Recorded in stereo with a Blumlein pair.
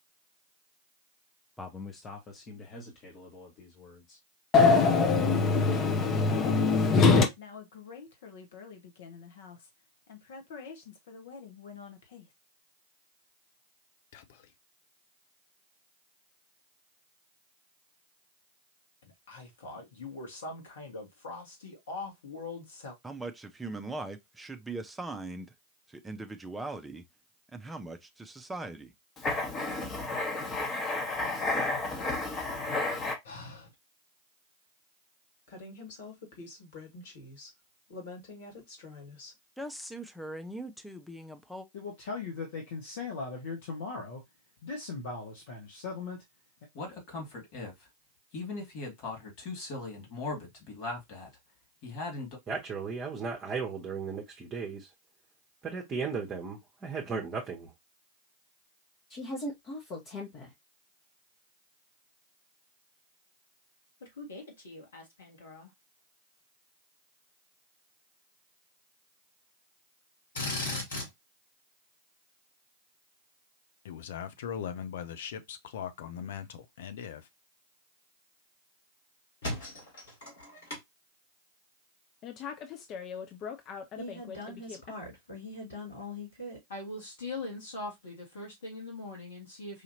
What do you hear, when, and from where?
1.6 s a man speaking: 10° left, 0.6 m; by 4.2 s 40° left, 2.0 m
4.5 s a sliding door: 30° left, 0.7 m
7.4 s a woman speaking: 55° left, 1.2 m
14.1 s whispering: 50° left, 0.7 m
19.0 s a man speaking: 60° left, 1.7 m
23.0 s a man speaking: 5° right, 0.7 m
29.2 s writing: 25° left, 1.2 m
33.2 s breathing: 65° left, 1.1 m
35.5 s a woman speaking: 55° left, 2 m
39.6 s a woman speaking: 5° left, 0.7 m
41.7 s a man speaking: 55° left, 1.2 m
46.8 s a man speaking: 45° left, 2 m
52.5 s a man speaking: 20° right, 1.0 m
59.1 s a woman speaking: 35° left, 1.2 m
64.0 s a woman speaking: 65° left, 1.8 m
70.3 s a drill: 65° left, 1.9 m
73.8 s a man speaking: 55° left, 0.6 m
79.4 s a thud: 65° left, 2.5 m
82.2 s a woman speaking: 35° left, 0.6 m
84.0 s a woman speaking: 70° left, 4 m
86.7 s a woman speaking: 60° left, 1.8 m